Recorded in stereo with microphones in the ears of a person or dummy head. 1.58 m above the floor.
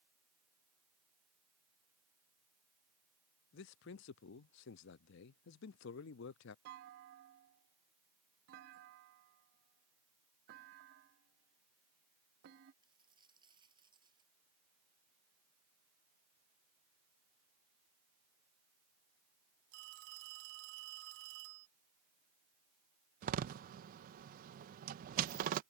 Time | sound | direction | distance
3.5 | a man speaking | 70° left (ahead or behind) | ?
6.7 | a clunk | 65° right (ahead or behind) | ?
12.8 | a dropped coin | 30° right (ahead or behind) | ?
19.7 | a phone ringing | 75° right (ahead or behind) | ?
23.2 | a door slam | 50° right (ahead or behind) | ?